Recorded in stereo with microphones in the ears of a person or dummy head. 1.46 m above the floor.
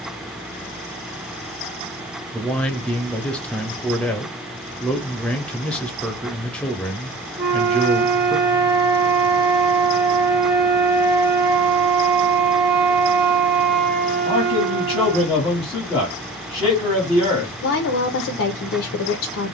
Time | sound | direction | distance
2.3 | a man speaking | centre (ahead or behind) | 0.8 m
7.4 | a flute | 15° right (ahead or behind) | 0.5 m
14.3 | a man speaking | 25° left (ahead or behind) | 1.2 m
17.6 | a woman speaking | 70° left (ahead or behind) | 0.7 m